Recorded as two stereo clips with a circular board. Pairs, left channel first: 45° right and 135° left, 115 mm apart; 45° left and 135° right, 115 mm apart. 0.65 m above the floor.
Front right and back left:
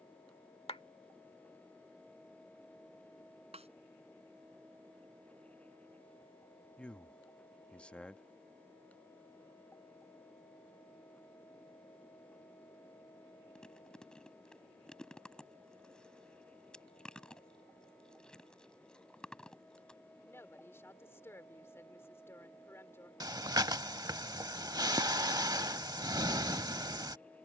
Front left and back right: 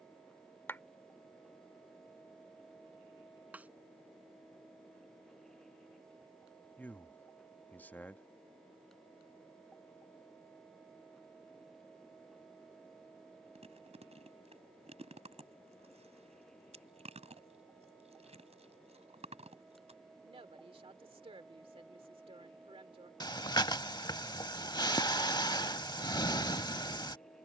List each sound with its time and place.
0.7 s a clap: 25° right
3.5 s a snare drum: 150° left
6.8 s a man speaking: 10° left
13.6 s chewing: 130° right
20.2 s a woman speaking: 110° right
23.2 s breathing: 90° left